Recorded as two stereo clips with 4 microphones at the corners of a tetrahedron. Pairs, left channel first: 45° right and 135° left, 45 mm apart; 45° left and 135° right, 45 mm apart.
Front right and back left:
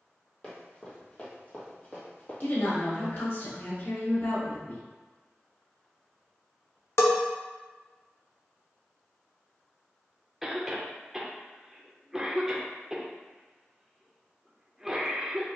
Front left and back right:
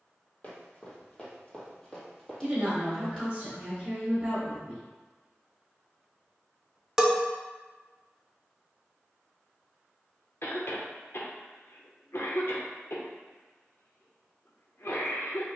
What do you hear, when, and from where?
0.4 s running footsteps: 5° left, 2.0 m; by 3.3 s 50° right, 2.5 m
2.4 s a woman speaking: 75° right, 2.0 m
7.0 s a bell: 60° right, 0.7 m
10.4 s a cough: 55° left, 0.6 m